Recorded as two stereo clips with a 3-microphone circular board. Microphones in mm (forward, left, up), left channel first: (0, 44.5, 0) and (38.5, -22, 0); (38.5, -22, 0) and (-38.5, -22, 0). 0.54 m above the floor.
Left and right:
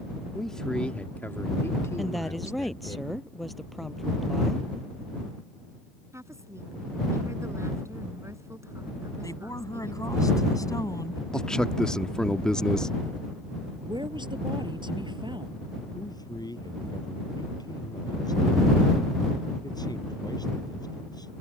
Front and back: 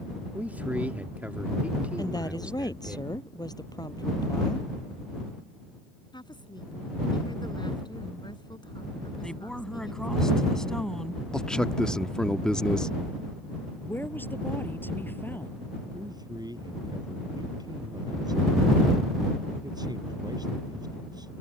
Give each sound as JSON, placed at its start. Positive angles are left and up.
{"t": 0.3, "sound": "a man speaking", "azimuth_deg": -155}
{"t": 2.0, "sound": "a woman speaking", "azimuth_deg": 30}
{"t": 6.1, "sound": "a woman speaking", "azimuth_deg": -10}
{"t": 9.2, "sound": "a woman speaking", "azimuth_deg": 80}
{"t": 11.3, "sound": "a man speaking", "azimuth_deg": 60}
{"t": 13.8, "sound": "a woman speaking", "azimuth_deg": -65}
{"t": 15.9, "sound": "a man speaking", "azimuth_deg": 150}